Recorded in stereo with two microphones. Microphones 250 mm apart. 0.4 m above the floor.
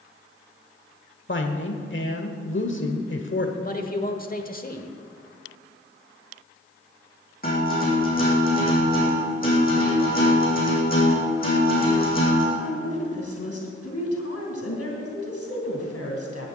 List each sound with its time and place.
1.3 s a woman speaking: 50° left (ahead or behind), 1.2 m
3.6 s a man speaking: 35° left (ahead or behind), 1.2 m
7.4 s a guitar: 35° left (ahead or behind), 5 m
12.6 s a woman speaking: 70° left (ahead or behind), 3 m